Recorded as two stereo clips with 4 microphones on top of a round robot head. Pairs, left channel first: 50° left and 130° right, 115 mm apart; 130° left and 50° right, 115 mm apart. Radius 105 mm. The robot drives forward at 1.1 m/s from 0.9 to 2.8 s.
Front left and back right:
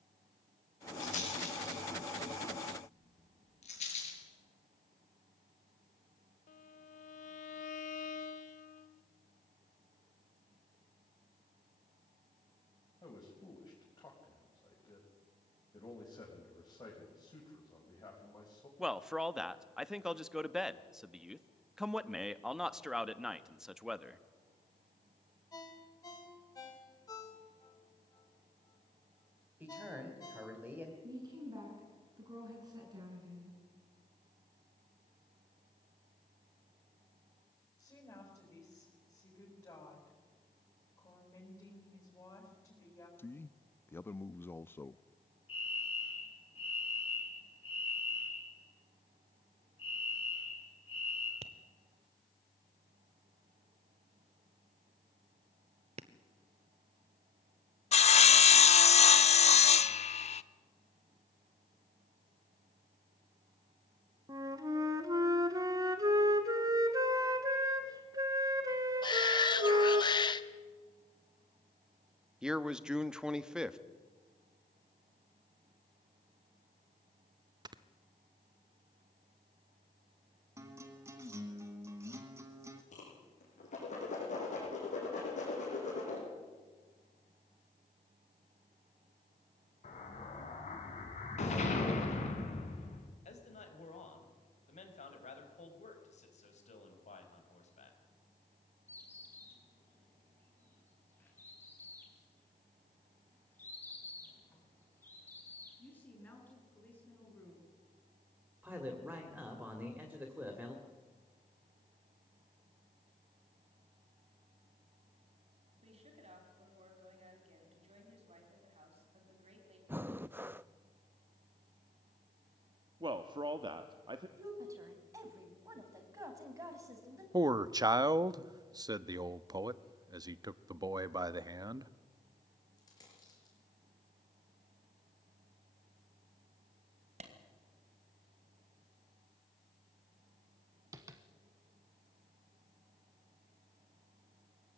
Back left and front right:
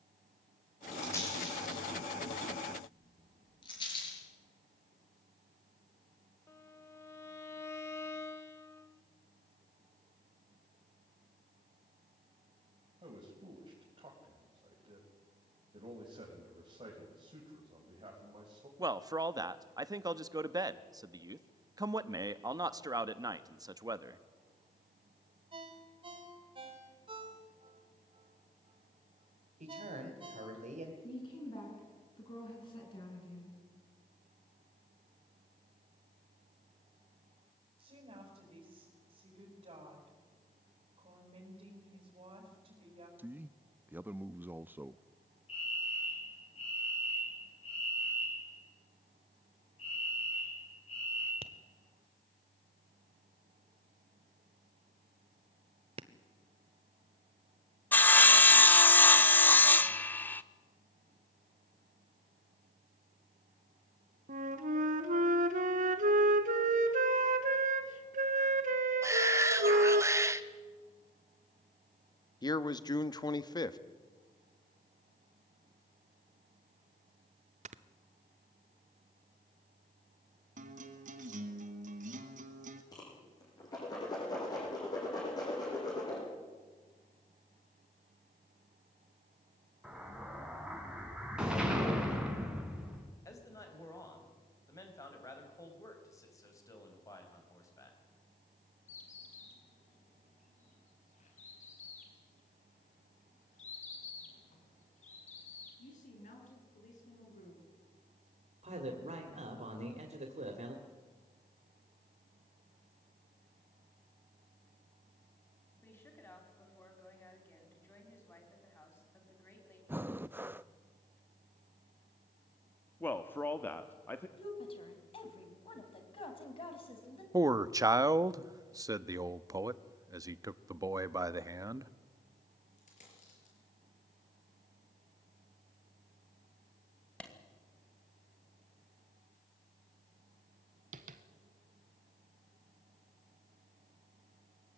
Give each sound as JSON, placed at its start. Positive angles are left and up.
{"t": 1.0, "sound": "a rattle", "azimuth_deg": 60, "distance_m": 6.5}
{"t": 6.5, "sound": "a violin", "azimuth_deg": 60, "distance_m": 0.8}
{"t": 13.0, "sound": "a man speaking", "azimuth_deg": -5, "distance_m": 4.0}
{"t": 18.8, "sound": "a man speaking", "azimuth_deg": -45, "distance_m": 1.0}
{"t": 25.5, "sound": "a ringtone", "azimuth_deg": -5, "distance_m": 3.0}
{"t": 29.6, "sound": "a man speaking", "azimuth_deg": -50, "distance_m": 2.5}
{"t": 31.0, "sound": "a woman speaking", "azimuth_deg": 175, "distance_m": 8.0}
{"t": 37.8, "sound": "a woman speaking", "azimuth_deg": -15, "distance_m": 5.0}
{"t": 43.2, "sound": "a man speaking", "azimuth_deg": 5, "distance_m": 0.6}
{"t": 45.5, "sound": "a fire alarm", "azimuth_deg": 95, "distance_m": 10.0}
{"t": 51.4, "sound": "tapping", "azimuth_deg": -90, "distance_m": 0.8}
{"t": 57.9, "sound": "sawing", "azimuth_deg": 55, "distance_m": 0.8}
{"t": 64.3, "sound": "a flute", "azimuth_deg": -65, "distance_m": 1.3}
{"t": 69.0, "sound": "a shout", "azimuth_deg": 10, "distance_m": 1.5}
{"t": 72.4, "sound": "a man speaking", "azimuth_deg": 150, "distance_m": 1.1}
{"t": 77.7, "sound": "snoring", "azimuth_deg": -70, "distance_m": 0.7}
{"t": 80.6, "sound": "a guitar", "azimuth_deg": -60, "distance_m": 1.6}
{"t": 82.9, "sound": "a whoosh", "azimuth_deg": 70, "distance_m": 7.5}
{"t": 89.8, "sound": "an explosion", "azimuth_deg": 30, "distance_m": 3.5}
{"t": 93.2, "sound": "a man speaking", "azimuth_deg": 65, "distance_m": 4.5}
{"t": 98.9, "sound": "a bird", "azimuth_deg": 125, "distance_m": 5.0}
{"t": 105.8, "sound": "a woman speaking", "azimuth_deg": 130, "distance_m": 7.0}
{"t": 108.6, "sound": "a man speaking", "azimuth_deg": -50, "distance_m": 2.5}
{"t": 115.8, "sound": "a woman speaking", "azimuth_deg": -160, "distance_m": 4.5}
{"t": 119.9, "sound": "breathing", "azimuth_deg": -90, "distance_m": 0.7}
{"t": 123.0, "sound": "a man speaking", "azimuth_deg": -165, "distance_m": 1.1}
{"t": 124.4, "sound": "a woman speaking", "azimuth_deg": 170, "distance_m": 4.0}
{"t": 127.3, "sound": "a man speaking", "azimuth_deg": -95, "distance_m": 0.8}
{"t": 132.8, "sound": "a dropped coin", "azimuth_deg": 110, "distance_m": 6.5}
{"t": 137.2, "sound": "a clap", "azimuth_deg": -150, "distance_m": 2.5}
{"t": 140.9, "sound": "tapping", "azimuth_deg": -60, "distance_m": 1.2}